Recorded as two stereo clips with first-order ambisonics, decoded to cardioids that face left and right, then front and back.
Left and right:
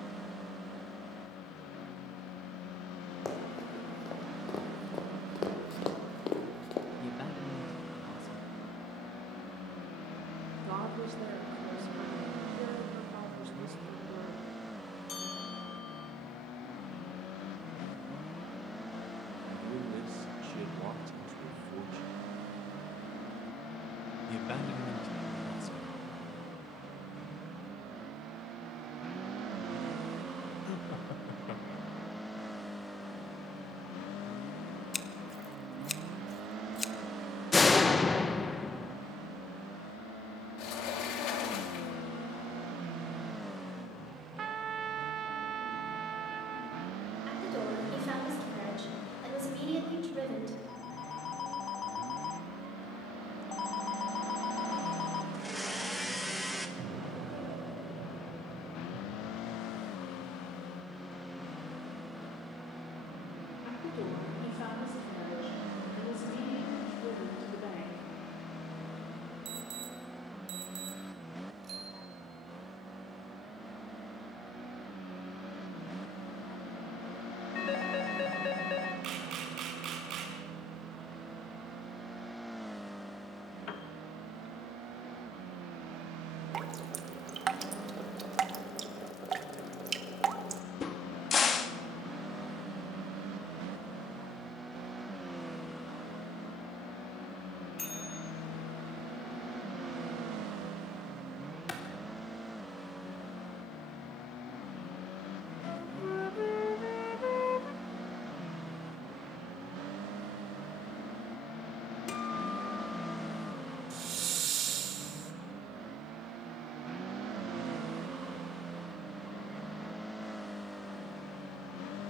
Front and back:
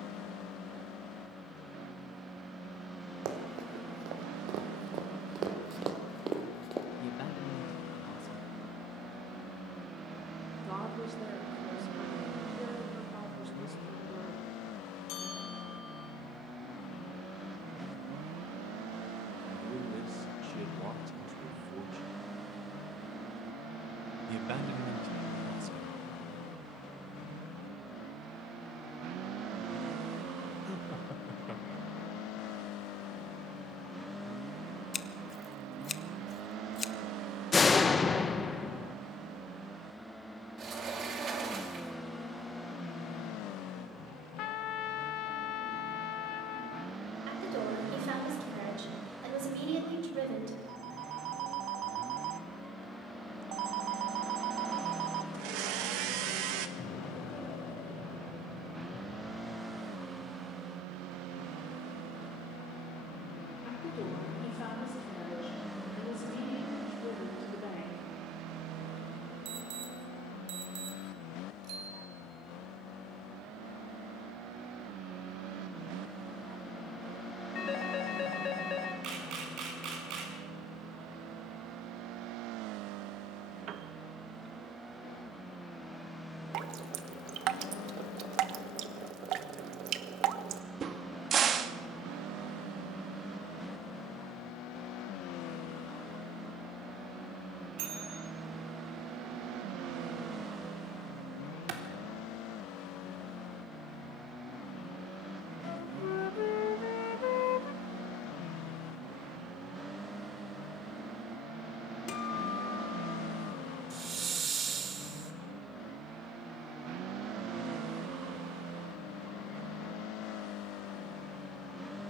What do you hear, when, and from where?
3.2 s running footsteps: 165° left, 4 m; by 6.9 s 105° left, 2.5 m
7.0 s a man speaking: 20° left, 1.7 m
10.6 s a woman speaking: 95° right, 3 m
15.1 s a bell: 35° left, 7.5 m
19.5 s a man speaking: 115° right, 2 m
24.3 s a man speaking: 160° left, 1.3 m
30.6 s laughter: 80° left, 0.9 m
34.9 s scissors: 30° left, 0.8 m
37.5 s a door slam: 40° left, 0.9 m
40.6 s a sliding door: 115° left, 2.5 m
44.4 s a trumpet: 30° right, 1.4 m
47.3 s a woman speaking: 165° right, 7.5 m
50.7 s a phone ringing: 150° left, 1.1 m
55.3 s a blender: 175° left, 1.9 m
56.8 s an explosion: 65° right, 8.5 m
63.6 s a woman speaking: 60° left, 4.5 m
69.5 s an alarm: 140° right, 3.5 m
71.6 s a bicycle bell: 150° right, 5 m
77.5 s a phone ringing: 50° left, 2 m
79.0 s a camera shutter: 140° right, 7.5 m
83.7 s a piano: 130° left, 1.2 m
86.5 s dripping: 150° right, 1.3 m
90.8 s a crack: 135° left, 1.4 m
97.8 s a bell: 165° left, 5 m
101.7 s a clap: 155° left, 4 m
105.6 s a flute: 25° left, 0.5 m
112.1 s a guitar: 30° left, 2 m
113.9 s a hiss: 120° right, 1.9 m